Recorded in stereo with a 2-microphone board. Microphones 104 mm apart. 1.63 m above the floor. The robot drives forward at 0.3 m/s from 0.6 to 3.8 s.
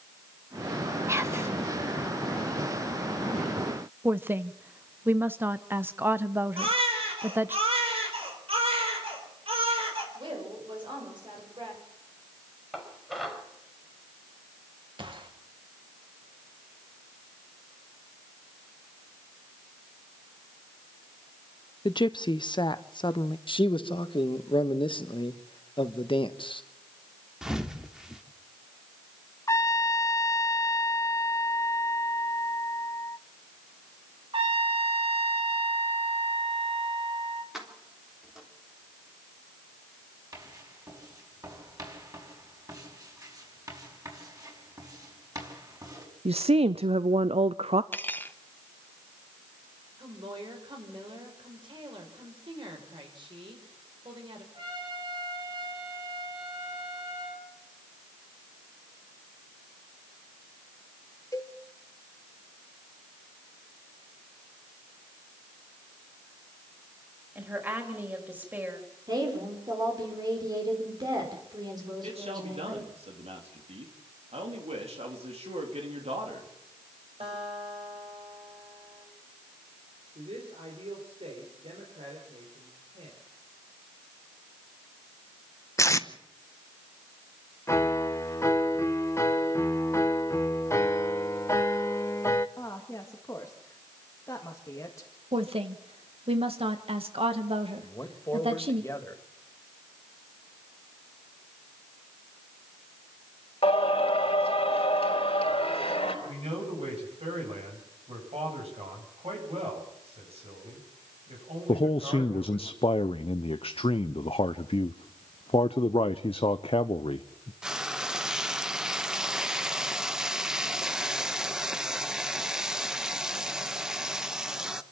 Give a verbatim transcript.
Poor thing, we must not ask aught about her, but that Will was almost out of breath. The gypsy sat suddenly. She was talking reminiscently of the dance. You seem to have won old Croc. Come lawyer, come miller, come tailor, come singer, cried she, holding out a... In her agony of despair. Haven, they'll all be radiated and dead, Brienne's rose. It shall be done, said the master thief. I only wish I was as sure of getting your daughter. To this ideal state, democratic nations tend. Ah, yes, of course. That must be it. Poor thing. We must not ask aught about her. And went forward that she... together. We know the way to Fairyland, where Father's gone, quite well, said Sylvie. If only the whole scene was inspiring in the extreme to the heart of youth. Far to the right he saw cavalry.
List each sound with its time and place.
1.1 s whispering: 25° right (ahead or behind), 1.5 m
4.0 s a woman speaking: 20° right (ahead or behind), 0.6 m
6.6 s a baby crying: 70° right (ahead or behind), 5 m
10.2 s a woman speaking: 50° right (ahead or behind), 8.5 m
12.7 s dishes clattering: 5° right (ahead or behind), 6 m
15.0 s a gunshot: 50° right (ahead or behind), 2.0 m
21.9 s a woman speaking: 50° left (ahead or behind), 0.8 m
23.5 s a man speaking: 55° left (ahead or behind), 1.2 m
27.4 s a thud: 5° right (ahead or behind), 1.7 m
29.5 s a trumpet: 30° left (ahead or behind), 0.6 m
34.3 s a trumpet: 65° right (ahead or behind), 3 m
37.5 s keys jangling: 5° right (ahead or behind), 3.5 m
40.3 s writing: 35° right (ahead or behind), 5 m
46.2 s a woman speaking: 75° right (ahead or behind), 0.5 m
47.9 s cutlery clinking: 20° left (ahead or behind), 0.7 m
50.0 s a woman speaking: 50° right (ahead or behind), 6 m
54.5 s a trumpet: 50° right (ahead or behind), 6 m
61.3 s a cowbell: 35° left (ahead or behind), 2.5 m
67.3 s a woman speaking: 15° right (ahead or behind), 3.5 m
69.1 s a woman speaking: 40° right (ahead or behind), 6.5 m
72.0 s a man speaking: 90° right, 3.5 m
77.2 s a guitar: 75° right (ahead or behind), 9 m
80.2 s a man speaking: 75° right (ahead or behind), 5 m
85.8 s tape being pulled: 30° left (ahead or behind), 1.0 m
87.7 s a piano: 25° left (ahead or behind), 0.9 m
92.6 s a woman speaking: 30° left (ahead or behind), 2 m
95.3 s a woman speaking: 65° right (ahead or behind), 1.9 m
97.8 s a man speaking: 30° left (ahead or behind), 2 m
103.6 s singing: 65° left (ahead or behind), 4 m
106.2 s a man speaking: 85° right, 9 m
111.7 s a man speaking: 65° left (ahead or behind), 0.6 m
117.6 s frying: 5° right (ahead or behind), 0.9 m